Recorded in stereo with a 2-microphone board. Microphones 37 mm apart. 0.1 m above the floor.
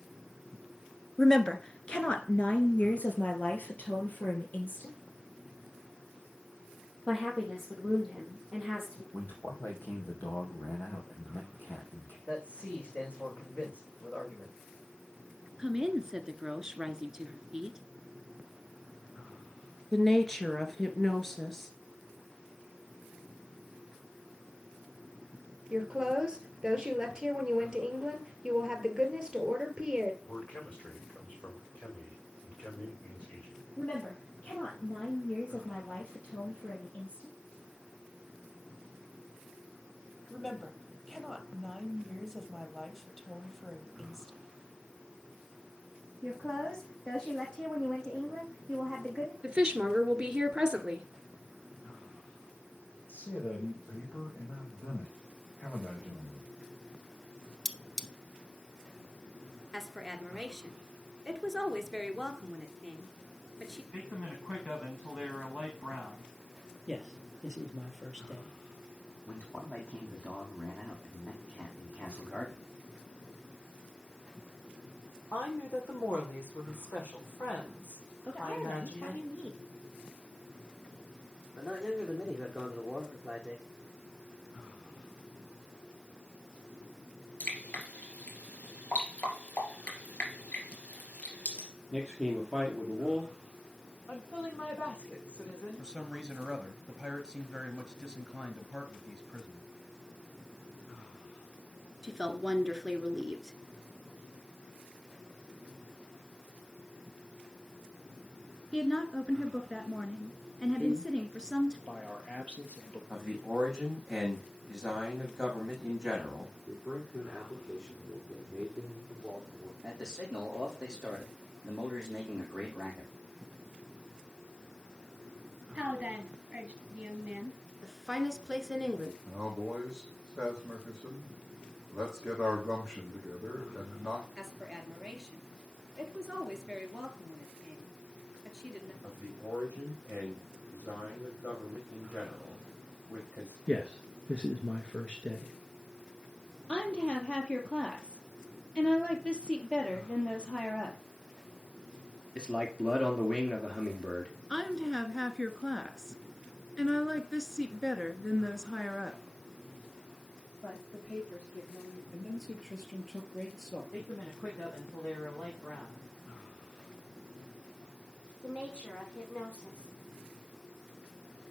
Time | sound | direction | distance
1.2 | a woman speaking | 10° left (ahead or behind) | 1.4 m
7.1 | a woman speaking | 5° left (ahead or behind) | 3 m
9.1 | a man speaking | 65° left (ahead or behind) | 3.5 m
12.3 | a man speaking | 50° left (ahead or behind) | 6 m
15.6 | a woman speaking | 15° right (ahead or behind) | 1.1 m
19.9 | a woman speaking | 10° left (ahead or behind) | 1.4 m
25.7 | a woman speaking | 25° right (ahead or behind) | 2 m
30.2 | a man speaking | 55° left (ahead or behind) | 6.5 m
33.8 | a woman speaking | 45° left (ahead or behind) | 3 m
40.3 | a woman speaking | 10° left (ahead or behind) | 2.5 m
46.2 | a woman speaking | 15° left (ahead or behind) | 5.5 m
49.4 | a woman speaking | 20° right (ahead or behind) | 1.5 m
53.1 | a man speaking | 60° left (ahead or behind) | 6 m
57.6 | cutlery clinking | 5° right (ahead or behind) | 0.8 m
59.7 | a woman speaking | centre (ahead or behind) | 1.6 m
63.9 | a man speaking | 20° left (ahead or behind) | 6 m
66.9 | a man speaking | 5° right (ahead or behind) | 2 m
69.3 | a man speaking | 40° left (ahead or behind) | 6 m
75.3 | a woman speaking | 75° left (ahead or behind) | 4 m
78.2 | a woman speaking | 45° left (ahead or behind) | 2.5 m
81.6 | a man speaking | 10° right (ahead or behind) | 4 m
87.4 | dripping | 35° left (ahead or behind) | 2.5 m
91.9 | a man speaking | 10° right (ahead or behind) | 2.5 m
94.1 | a woman speaking | 50° left (ahead or behind) | 5.5 m
95.8 | a man speaking | 10° right (ahead or behind) | 1.8 m
102.0 | a woman speaking | 10° right (ahead or behind) | 1.6 m
108.7 | a woman speaking | 20° left (ahead or behind) | 1.2 m
110.8 | a man speaking | 40° left (ahead or behind) | 2 m
113.1 | a man speaking | 10° left (ahead or behind) | 5.5 m
116.7 | a man speaking | 5° right (ahead or behind) | 5 m
119.8 | a man speaking | 20° left (ahead or behind) | 5.5 m
125.8 | a woman speaking | 35° right (ahead or behind) | 1.9 m
127.8 | a woman speaking | 5° right (ahead or behind) | 1.5 m
129.2 | a man speaking | 20° left (ahead or behind) | 5 m
134.4 | a woman speaking | 5° right (ahead or behind) | 2 m
139.0 | a man speaking | 70° left (ahead or behind) | 4.5 m
143.7 | a man speaking | 30° left (ahead or behind) | 1.6 m
146.7 | a woman speaking | 30° left (ahead or behind) | 2.5 m
152.3 | a man speaking | 20° left (ahead or behind) | 2 m
154.5 | a woman speaking | 5° right (ahead or behind) | 1.1 m
160.6 | a woman speaking | 60° left (ahead or behind) | 5.5 m
162.1 | a man speaking | centre (ahead or behind) | 2.5 m
163.9 | a man speaking | 60° left (ahead or behind) | 5 m
168.4 | a woman speaking | 55° left (ahead or behind) | 6 m